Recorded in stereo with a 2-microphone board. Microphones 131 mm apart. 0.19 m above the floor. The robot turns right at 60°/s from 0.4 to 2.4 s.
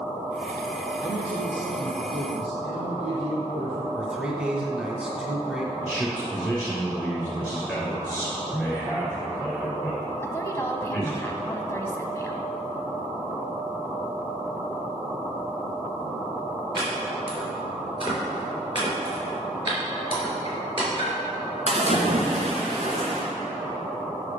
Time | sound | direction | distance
1.0 | a man speaking | 155° right | 2 m
3.9 | a man speaking | 5° right (ahead or behind) | 1.9 m
5.8 | a man speaking | 5° right (ahead or behind) | 2.5 m
10.2 | a woman speaking | 20° left (ahead or behind) | 1.0 m
16.8 | chopping | 40° right (ahead or behind) | 4 m
21.7 | a splash | 55° right (ahead or behind) | 2.5 m